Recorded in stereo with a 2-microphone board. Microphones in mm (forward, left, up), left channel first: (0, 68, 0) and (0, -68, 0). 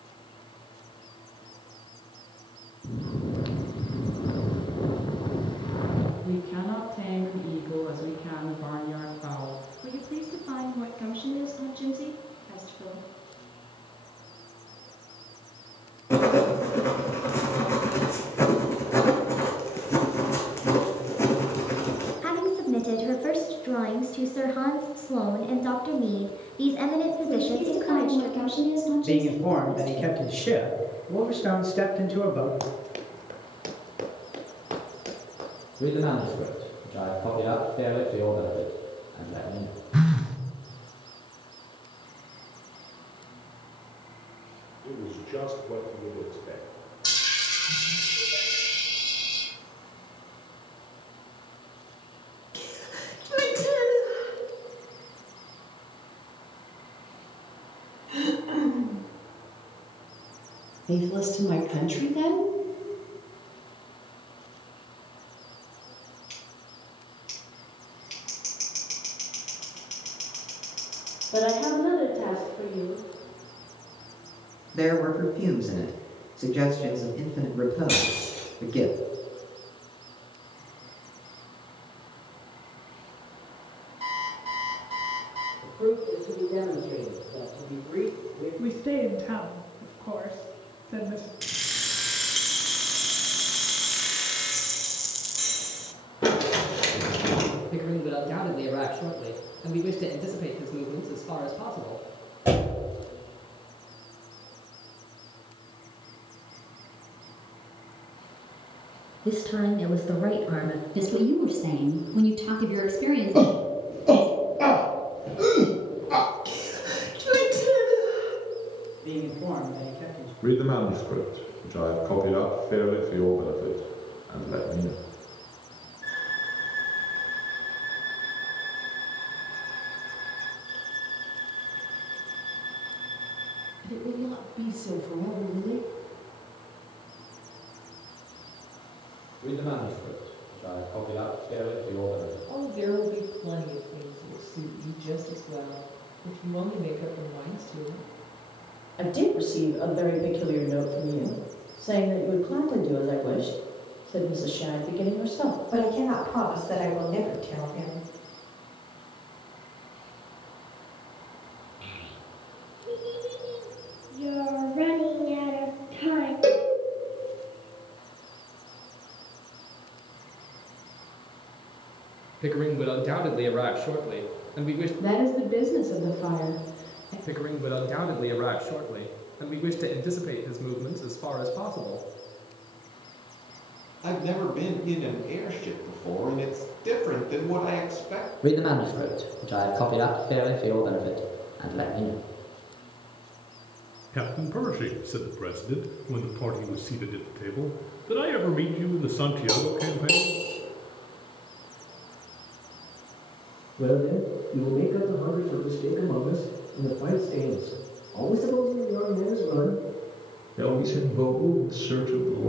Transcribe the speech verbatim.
We cannot tame the eagle as we can the barnyard fowl. Will you please define what gumption is, Aunt Jimsy? Asked Phil. Having submitted her first drawings to Sir Hans Sloane and Doctor Mead, these eminent physicians encouraged what gumption is, Aunt Jimsy? Being informed that he kept his ship, Wolverstone stepped into a boat. Read the manuscript, which I have copied up fairly for your benefit, and let me know. It was just what you would expect. Faithless to my country, then? But I have another task for you. There were perfumes in it, suggestions of infinite repose, the gift. The proof is to be demonstrated, but to be brief, we... We stay in town, of course, said Mister Pickering will undoubtedly arrive shortly, and we wish to anticipate his movements as far as possible. This time it was the right arm of... That's what you were saying when you talked of your experience. Being informed that he kept his... Read the manuscript, which I have copied up fairly for your benefit, and let me know. It will not be so forever, will it? Read the manuscript, which I have copied up fairly for your benefit. Oh, there will be plenty of things that will suit you just as well, if you only make up your minds to it. I did receive a very peculiar note from you, saying that you would gladly do as I wished, said Missus Shagg, beginning herself. But I cannot promise that I will never tell him. You're running out of time. Pickering will undoubtedly arrive shortly, and we wish... That is the business of the fire. Pickering will undoubtedly arrive shortly, and we wish to anticipate his movements as far as possible. I've never been in an airship before, and it's different than what I expect. Read the manuscript, which I have copied up fairly for your benefit, and let me know. Captain Pershing, said the President, when the party was seated at the table, did I ever meet you in the Santiago campaign? Well then, we will make up the hundred for mistake among us, and the fight stands. Always supposing the young men is run. Elvis and Vogel in search of the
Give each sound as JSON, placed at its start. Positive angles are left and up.
{"t": 2.8, "sound": "snoring", "side_deg": 35, "distance_m": 0.6}
{"t": 6.2, "sound": "a woman speaking", "side_deg": 20, "distance_m": 1.4}
{"t": 9.8, "sound": "a woman speaking", "side_deg": -10, "distance_m": 1.5}
{"t": 16.1, "sound": "writing", "side_deg": 20, "distance_m": 1.3}
{"t": 22.2, "sound": "a woman speaking", "side_deg": 10, "distance_m": 1.4}
{"t": 27.3, "sound": "a woman speaking", "side_deg": 45, "distance_m": 3.0}
{"t": 29.0, "sound": "a man speaking", "side_deg": 5, "distance_m": 2.5}
{"t": 32.6, "sound": "running footsteps", "side_deg": -50, "distance_m": 1.2}
{"t": 35.8, "sound": "a man speaking", "side_deg": 40, "distance_m": 1.7}
{"t": 39.9, "sound": "a phone buzzing", "side_deg": -5, "distance_m": 0.8}
{"t": 44.8, "sound": "a man speaking", "side_deg": 30, "distance_m": 3.0}
{"t": 47.0, "sound": "a dropped coin", "side_deg": 30, "distance_m": 2.5}
{"t": 52.5, "sound": "a sneeze", "side_deg": 20, "distance_m": 1.2}
{"t": 58.1, "sound": "throat clearing", "side_deg": -50, "distance_m": 1.4}
{"t": 60.9, "sound": "a woman speaking", "side_deg": 60, "distance_m": 2.0}
{"t": 66.3, "sound": "scissors", "side_deg": 55, "distance_m": 3.0}
{"t": 71.3, "sound": "a woman speaking", "side_deg": 65, "distance_m": 4.0}
{"t": 74.7, "sound": "a man speaking", "side_deg": 5, "distance_m": 1.6}
{"t": 77.9, "sound": "breaking glass", "side_deg": 45, "distance_m": 2.5}
{"t": 84.0, "sound": "an alarm clock", "side_deg": -45, "distance_m": 2.0}
{"t": 85.6, "sound": "a man speaking", "side_deg": -50, "distance_m": 4.0}
{"t": 88.6, "sound": "a woman speaking", "side_deg": -15, "distance_m": 1.4}
{"t": 91.4, "sound": "keys jangling", "side_deg": 0, "distance_m": 0.8}
{"t": 96.2, "sound": "crumpling", "side_deg": 30, "distance_m": 3.0}
{"t": 97.7, "sound": "a man speaking", "side_deg": 5, "distance_m": 2.5}
{"t": 102.5, "sound": "a door slam", "side_deg": -15, "distance_m": 3.0}
{"t": 109.2, "sound": "a woman speaking", "side_deg": 10, "distance_m": 1.3}
{"t": 111.0, "sound": "a woman speaking", "side_deg": -45, "distance_m": 1.7}
{"t": 113.3, "sound": "a shout", "side_deg": -5, "distance_m": 1.8}
{"t": 116.5, "sound": "a sneeze", "side_deg": -30, "distance_m": 2.0}
{"t": 119.0, "sound": "a man speaking", "side_deg": -30, "distance_m": 2.0}
{"t": 120.4, "sound": "a man speaking", "side_deg": 25, "distance_m": 1.5}
{"t": 126.0, "sound": "a violin", "side_deg": 15, "distance_m": 1.8}
{"t": 130.6, "sound": "a violin", "side_deg": -60, "distance_m": 0.9}
{"t": 133.8, "sound": "a woman speaking", "side_deg": -40, "distance_m": 2.0}
{"t": 139.4, "sound": "a man speaking", "side_deg": 40, "distance_m": 3.0}
{"t": 142.5, "sound": "a woman speaking", "side_deg": -60, "distance_m": 2.5}
{"t": 149.0, "sound": "a woman speaking", "side_deg": 35, "distance_m": 3.5}
{"t": 155.7, "sound": "a woman speaking", "side_deg": 10, "distance_m": 4.0}
{"t": 161.8, "sound": "a child speaking", "side_deg": -50, "distance_m": 1.5}
{"t": 166.4, "sound": "a cowbell", "side_deg": -25, "distance_m": 3.0}
{"t": 172.4, "sound": "a man speaking", "side_deg": -5, "distance_m": 1.4}
{"t": 175.0, "sound": "a woman speaking", "side_deg": 30, "distance_m": 1.9}
{"t": 177.2, "sound": "a man speaking", "side_deg": 20, "distance_m": 1.1}
{"t": 184.0, "sound": "a man speaking", "side_deg": 60, "distance_m": 2.0}
{"t": 188.4, "sound": "a man speaking", "side_deg": 35, "distance_m": 1.4}
{"t": 194.1, "sound": "a man speaking", "side_deg": 15, "distance_m": 1.2}
{"t": 199.5, "sound": "cutlery clinking", "side_deg": 80, "distance_m": 4.0}
{"t": 203.8, "sound": "a man speaking", "side_deg": 55, "distance_m": 3.5}
{"t": 210.6, "sound": "a man speaking", "side_deg": -30, "distance_m": 1.9}